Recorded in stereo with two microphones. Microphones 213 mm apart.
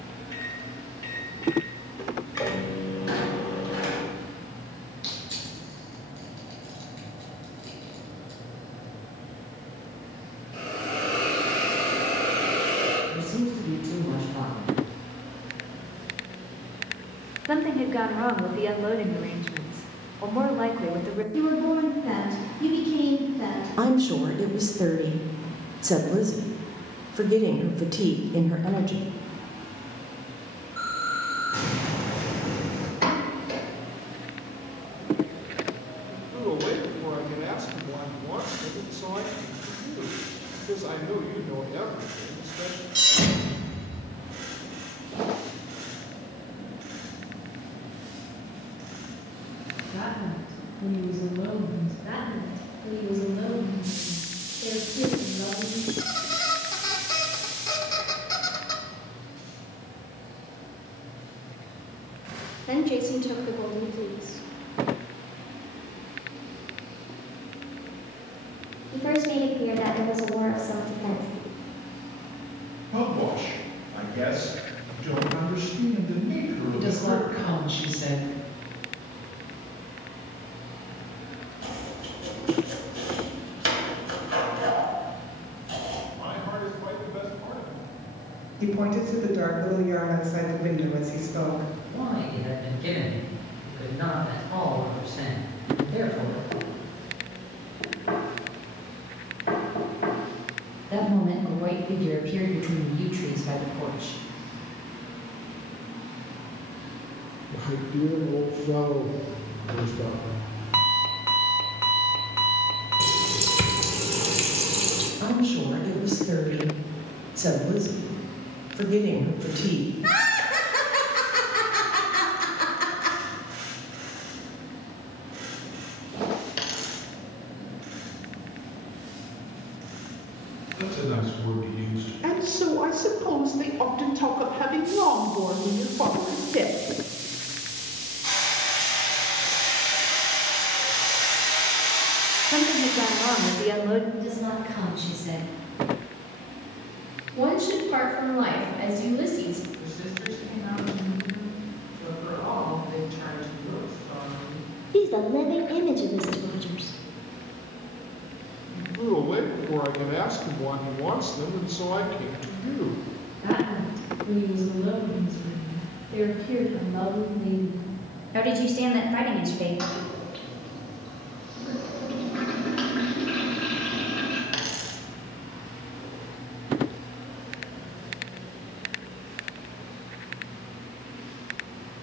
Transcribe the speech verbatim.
Something had gone wrong with the unloading arrangements, or more likely with the... You were born fat. You became fat. I'm sure it was thirty, said Lizzie, forgetting her fatigue in her energy. We were waiting before I could ask you what you want, so I came to you, because I knew you know everything, especially... That night, when he was alone, that night, when he was alone, they appeared in lovely. Then Jason took the golden fleece. He first made it clear that it was a war of self-defense. Hogwash, I guess. You don't understand the nature of it. It does not come, she said. He pointed to the dark little yard outside the window as he spoke. Why it had been given him, he could not at all understand. Therefore, that moment, a white figure appeared between the yew trees by the porch. My dear old fellow, where's Papa? I'm sure it was thirty, said Lizzie, forgetting her fatigue. That's a nice word you used. And so I suppose they often talk of having Longbourn when your father is dead. Something had gone wrong with the unload. Does not come, she said. One should part from life as Ulysses. The sisters came out of the window, but for all, they tried to look sorry. He's the living image of Missus Rogers. He flew away before I could ask him why he wants them, and so I came to you. That night, when he was alone in his room, there appeared a lovely lady. How did you stand that fighting yesterday?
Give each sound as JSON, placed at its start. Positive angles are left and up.
{"t": 0.3, "sound": "a microwave", "side_deg": 15, "distance_m": 1.0}
{"t": 3.1, "sound": "a clunk", "side_deg": -55, "distance_m": 2.5}
{"t": 5.0, "sound": "crushing", "side_deg": -60, "distance_m": 2.5}
{"t": 10.5, "sound": "a hiss", "side_deg": 20, "distance_m": 3.5}
{"t": 13.1, "sound": "a man speaking", "side_deg": -30, "distance_m": 3.0}
{"t": 17.5, "sound": "a woman speaking", "side_deg": -5, "distance_m": 0.9}
{"t": 21.3, "sound": "a woman speaking", "side_deg": 10, "distance_m": 3.0}
{"t": 23.8, "sound": "a woman speaking", "side_deg": -15, "distance_m": 0.8}
{"t": 30.8, "sound": "an explosion", "side_deg": 10, "distance_m": 1.5}
{"t": 33.0, "sound": "a pop", "side_deg": -45, "distance_m": 1.9}
{"t": 36.1, "sound": "a man speaking", "side_deg": -30, "distance_m": 1.1}
{"t": 43.0, "sound": "a thud", "side_deg": -60, "distance_m": 1.2}
{"t": 49.9, "sound": "a woman speaking", "side_deg": 30, "distance_m": 3.0}
{"t": 52.0, "sound": "a woman speaking", "side_deg": 50, "distance_m": 1.7}
{"t": 55.9, "sound": "a squeak", "side_deg": 15, "distance_m": 0.5}
{"t": 62.7, "sound": "a woman speaking", "side_deg": 40, "distance_m": 0.9}
{"t": 68.9, "sound": "a woman speaking", "side_deg": 30, "distance_m": 1.3}
{"t": 72.9, "sound": "a man speaking", "side_deg": -55, "distance_m": 3.0}
{"t": 76.7, "sound": "a woman speaking", "side_deg": 55, "distance_m": 1.6}
{"t": 81.6, "sound": "chopping", "side_deg": -70, "distance_m": 1.2}
{"t": 86.1, "sound": "a man speaking", "side_deg": -20, "distance_m": 3.5}
{"t": 88.6, "sound": "a woman speaking", "side_deg": -55, "distance_m": 2.0}
{"t": 91.8, "sound": "a man speaking", "side_deg": -65, "distance_m": 1.9}
{"t": 96.5, "sound": "knocking", "side_deg": 50, "distance_m": 1.6}
{"t": 100.9, "sound": "a woman speaking", "side_deg": -10, "distance_m": 2.0}
{"t": 107.5, "sound": "a man speaking", "side_deg": 30, "distance_m": 0.9}
{"t": 109.2, "sound": "an alarm clock", "side_deg": -10, "distance_m": 0.7}
{"t": 113.0, "sound": "a running tap", "side_deg": -30, "distance_m": 0.7}
{"t": 115.2, "sound": "a woman speaking", "side_deg": -45, "distance_m": 1.8}
{"t": 120.0, "sound": "laughter", "side_deg": 45, "distance_m": 1.2}
{"t": 126.6, "sound": "a dropped coin", "side_deg": 50, "distance_m": 0.9}
{"t": 130.8, "sound": "a woman speaking", "side_deg": -70, "distance_m": 3.0}
{"t": 132.2, "sound": "a woman speaking", "side_deg": -40, "distance_m": 1.0}
{"t": 138.2, "sound": "hammering", "side_deg": 20, "distance_m": 2.0}
{"t": 142.5, "sound": "a woman speaking", "side_deg": 0, "distance_m": 0.8}
{"t": 144.1, "sound": "a woman speaking", "side_deg": -30, "distance_m": 3.5}
{"t": 147.3, "sound": "a woman speaking", "side_deg": -40, "distance_m": 1.9}
{"t": 149.8, "sound": "a woman speaking", "side_deg": -70, "distance_m": 3.0}
{"t": 154.9, "sound": "a woman speaking", "side_deg": 30, "distance_m": 0.8}
{"t": 158.7, "sound": "a man speaking", "side_deg": 30, "distance_m": 0.8}
{"t": 163.4, "sound": "a woman speaking", "side_deg": -45, "distance_m": 1.9}
{"t": 168.3, "sound": "a woman speaking", "side_deg": -45, "distance_m": 1.3}
{"t": 169.8, "sound": "a toilet flushing", "side_deg": 5, "distance_m": 2.5}
{"t": 174.5, "sound": "a dropped coin", "side_deg": -85, "distance_m": 0.8}